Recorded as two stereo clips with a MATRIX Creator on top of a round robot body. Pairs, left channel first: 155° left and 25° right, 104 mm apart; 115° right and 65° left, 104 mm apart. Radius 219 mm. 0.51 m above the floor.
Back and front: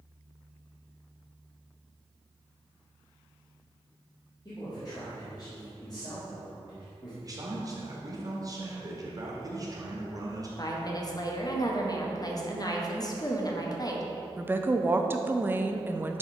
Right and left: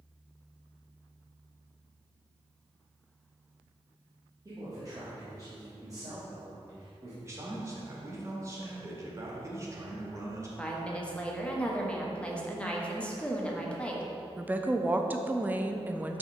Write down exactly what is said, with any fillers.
People have attracted to himself. With Besides that, we felt savage about his trying to run us. Five minutes later, another man placed a knife and spoon at my plate. Rebecca walked up the lane and went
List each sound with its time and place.
4.5 s a man speaking: 115° left, 2 m
7.2 s a man speaking: 15° left, 1.8 m
10.6 s a woman speaking: 175° left, 1.4 m
14.4 s a woman speaking: 15° left, 0.8 m